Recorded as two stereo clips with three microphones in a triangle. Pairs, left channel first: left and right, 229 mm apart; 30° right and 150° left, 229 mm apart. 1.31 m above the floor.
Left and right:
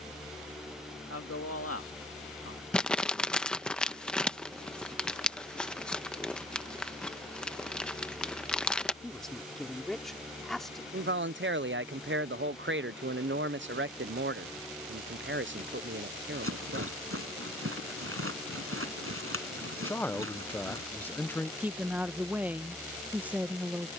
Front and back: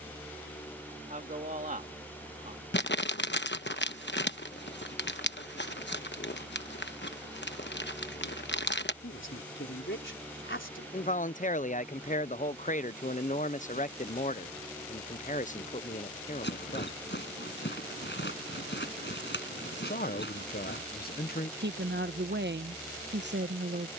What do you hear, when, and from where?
1.1 s a man speaking: 95° left
2.7 s crumpling: 5° left
9.0 s a woman speaking: straight ahead
10.9 s a man speaking: 80° right
16.4 s a rattle: 70° right
19.9 s a man speaking: 10° left
21.6 s a woman speaking: 170° right